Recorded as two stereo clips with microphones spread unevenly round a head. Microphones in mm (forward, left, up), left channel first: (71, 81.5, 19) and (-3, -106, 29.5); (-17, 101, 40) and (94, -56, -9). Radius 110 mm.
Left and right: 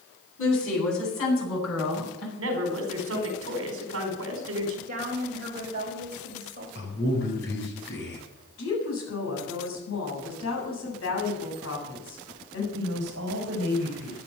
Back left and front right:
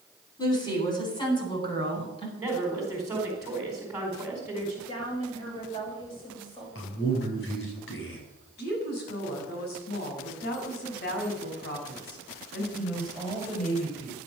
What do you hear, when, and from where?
0.4 s a woman speaking: 60° left, 10 m; by 2.3 s 65° left, 11 m
2.4 s a man speaking: 140° right, 4.5 m
4.9 s a woman speaking: 165° right, 6.5 m
6.8 s a man speaking: 110° left, 7.5 m
8.6 s a woman speaking: 95° left, 8 m
12.7 s a woman speaking: 145° right, 5 m